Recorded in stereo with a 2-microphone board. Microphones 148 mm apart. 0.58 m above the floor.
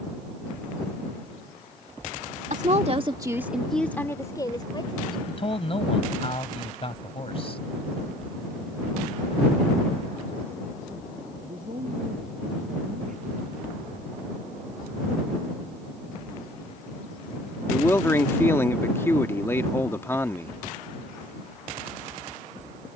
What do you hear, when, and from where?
2.5 s a woman speaking: 55° right (ahead or behind); by 5.2 s 35° left (ahead or behind)
5.3 s a man speaking: 40° left (ahead or behind)
11.4 s a man speaking: 60° right (ahead or behind)
17.6 s a man speaking: 15° left (ahead or behind)